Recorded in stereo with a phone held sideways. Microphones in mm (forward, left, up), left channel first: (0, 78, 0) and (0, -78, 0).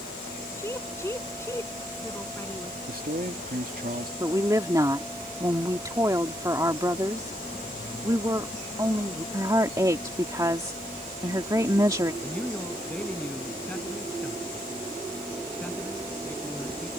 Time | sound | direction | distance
0.6 | a woman speaking | 15° left (ahead or behind) | ?
2.9 | a man speaking | 70° right (ahead or behind) | ?
4.2 | a woman speaking | 20° right (ahead or behind) | ?
9.3 | a woman speaking | 25° right (ahead or behind) | ?
12.2 | a man speaking | 10° left (ahead or behind) | ?